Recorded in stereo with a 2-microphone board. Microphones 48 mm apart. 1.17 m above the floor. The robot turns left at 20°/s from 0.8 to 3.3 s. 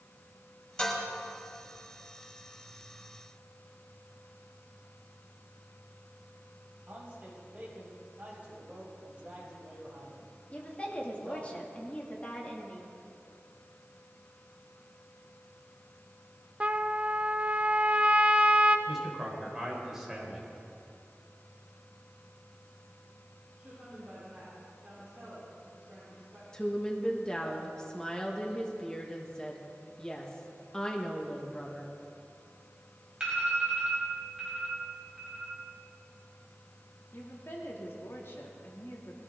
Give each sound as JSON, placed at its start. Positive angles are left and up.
{"t": 0.8, "sound": "dishes clattering", "side_deg": 15, "distance_m": 4.5}
{"t": 6.9, "sound": "a man speaking", "side_deg": -25, "distance_m": 5.5}
{"t": 10.5, "sound": "a woman speaking", "side_deg": 30, "distance_m": 2.5}
{"t": 16.6, "sound": "a trumpet", "side_deg": -25, "distance_m": 0.6}
{"t": 18.9, "sound": "a man speaking", "side_deg": -5, "distance_m": 4.5}
{"t": 23.6, "sound": "a woman speaking", "side_deg": -25, "distance_m": 4.0}
{"t": 26.5, "sound": "a woman speaking", "side_deg": 15, "distance_m": 1.4}
{"t": 33.2, "sound": "an alarm", "side_deg": -15, "distance_m": 5.5}
{"t": 37.1, "sound": "a woman speaking", "side_deg": 65, "distance_m": 2.5}